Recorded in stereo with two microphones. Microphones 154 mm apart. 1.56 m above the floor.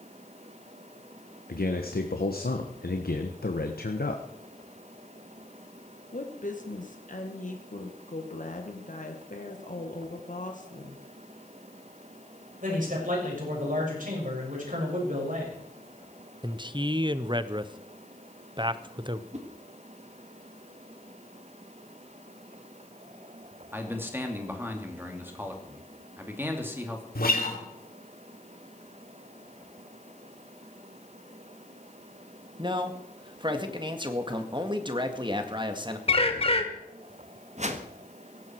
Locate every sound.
1.5 s a man speaking: 85° left, 1.3 m
6.1 s a woman speaking: 60° left (ahead or behind), 1.9 m
12.6 s a man speaking: 60° right (ahead or behind), 6.5 m
16.4 s a man speaking: 30° right (ahead or behind), 0.8 m
19.3 s a whoosh: 45° right (ahead or behind), 2.5 m
23.7 s a man speaking: 15° right (ahead or behind), 3 m
27.1 s a guitar: 75° left (ahead or behind), 3 m
32.6 s a man speaking: 30° right (ahead or behind), 1.9 m
36.1 s a bird: 40° left (ahead or behind), 1.7 m
37.6 s a whoosh: 50° right (ahead or behind), 1.3 m